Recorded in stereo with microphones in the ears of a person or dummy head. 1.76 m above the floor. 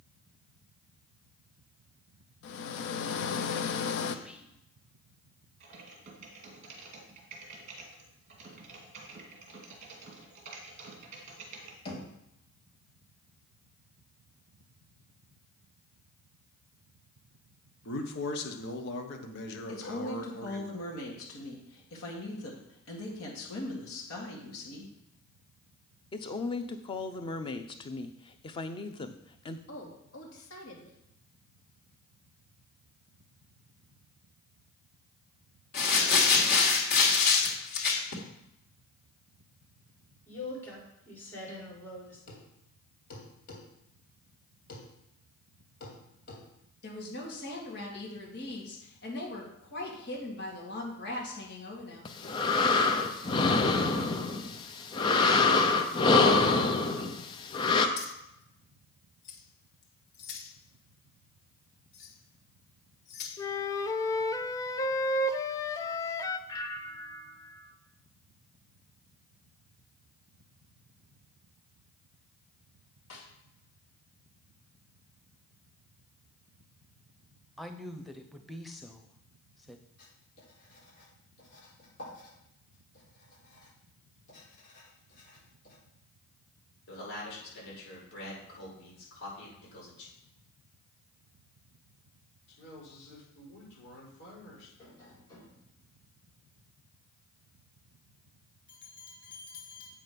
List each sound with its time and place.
2.4 s a rattle: 65° left (ahead or behind), 0.7 m
4.2 s whispering: 5° right (ahead or behind), 0.7 m
5.6 s typing on a keyboard: 40° right (ahead or behind), 2 m
11.8 s knocking: 25° left (ahead or behind), 2.5 m
17.9 s a man speaking: 65° left (ahead or behind), 1.5 m
19.7 s a woman speaking: 90° left, 2 m
26.1 s a woman speaking: 25° left (ahead or behind), 0.7 m
29.7 s a woman speaking: 75° left (ahead or behind), 2.5 m
35.7 s crumpling: 55° left (ahead or behind), 2 m
40.3 s a woman speaking: 10° left (ahead or behind), 5 m
42.3 s a thud: 55° left (ahead or behind), 3 m
46.8 s a woman speaking: 65° left (ahead or behind), 3 m
52.0 s breathing: 25° left (ahead or behind), 0.8 m
58.0 s keys jangling: 50° left (ahead or behind), 1.3 m
63.4 s a flute: 20° left (ahead or behind), 0.5 m
66.5 s a bell: 20° left (ahead or behind), 0.8 m
73.1 s a snare drum: 75° left (ahead or behind), 2.5 m
77.6 s a woman speaking: centre (ahead or behind), 0.8 m
80.0 s writing: 55° left (ahead or behind), 5.5 m
86.9 s a man speaking: 60° left (ahead or behind), 5.5 m
92.5 s a man speaking: 65° left (ahead or behind), 6 m
94.8 s tapping: 20° left (ahead or behind), 6 m
98.7 s a bell: 55° left (ahead or behind), 2.5 m